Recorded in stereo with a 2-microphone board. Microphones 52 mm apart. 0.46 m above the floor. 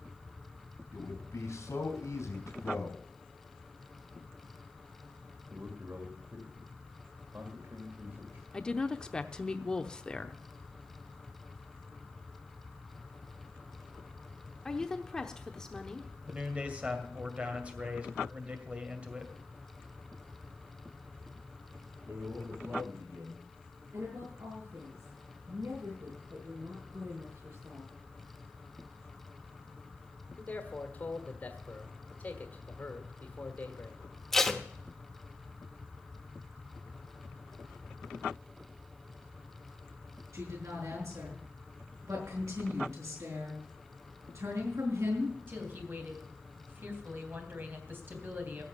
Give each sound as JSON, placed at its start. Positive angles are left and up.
{"t": 0.9, "sound": "a man speaking", "side_deg": 75, "distance_m": 3.5}
{"t": 5.5, "sound": "a man speaking", "side_deg": -50, "distance_m": 2.0}
{"t": 8.5, "sound": "a woman speaking", "side_deg": 15, "distance_m": 0.7}
{"t": 14.7, "sound": "a woman speaking", "side_deg": 10, "distance_m": 0.9}
{"t": 16.3, "sound": "a man speaking", "side_deg": -25, "distance_m": 2.0}
{"t": 22.1, "sound": "a man speaking", "side_deg": -80, "distance_m": 6.0}
{"t": 23.9, "sound": "a woman speaking", "side_deg": -80, "distance_m": 8.5}
{"t": 30.4, "sound": "a man speaking", "side_deg": 35, "distance_m": 1.4}
{"t": 34.3, "sound": "tape being pulled", "side_deg": 5, "distance_m": 1.0}
{"t": 40.3, "sound": "a woman speaking", "side_deg": -80, "distance_m": 5.5}
{"t": 45.5, "sound": "a woman speaking", "side_deg": -45, "distance_m": 3.0}